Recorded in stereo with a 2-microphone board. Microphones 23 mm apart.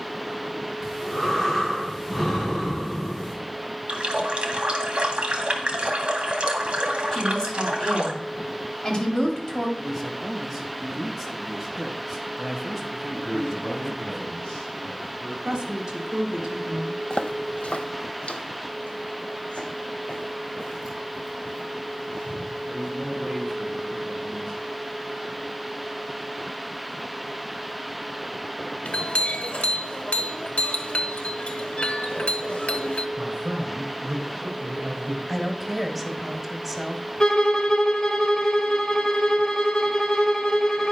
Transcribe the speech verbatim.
Dennis got ill, and he moved toward... He said, oh, he reads those hills, but I first became curious about the heavens. Trust me to prove it to him. There's no way to prove it. My friend looked quickly at me. I don't care, said Paul to himself.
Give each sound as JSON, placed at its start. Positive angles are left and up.
{"t": 0.8, "sound": "breathing", "side_deg": 15, "distance_m": 4.0}
{"t": 3.9, "sound": "a running tap", "side_deg": -50, "distance_m": 1.8}
{"t": 7.1, "sound": "a woman speaking", "side_deg": 30, "distance_m": 2.5}
{"t": 9.8, "sound": "a man speaking", "side_deg": -5, "distance_m": 2.0}
{"t": 13.2, "sound": "a man speaking", "side_deg": 40, "distance_m": 3.5}
{"t": 15.4, "sound": "a woman speaking", "side_deg": -35, "distance_m": 2.5}
{"t": 17.1, "sound": "footsteps", "side_deg": 50, "distance_m": 1.0}
{"t": 22.7, "sound": "a man speaking", "side_deg": 10, "distance_m": 5.5}
{"t": 28.9, "sound": "a clink", "side_deg": 70, "distance_m": 1.0}
{"t": 33.2, "sound": "a man speaking", "side_deg": -50, "distance_m": 2.5}
{"t": 35.3, "sound": "a woman speaking", "side_deg": 0, "distance_m": 1.5}
{"t": 37.2, "sound": "a violin", "side_deg": 25, "distance_m": 1.3}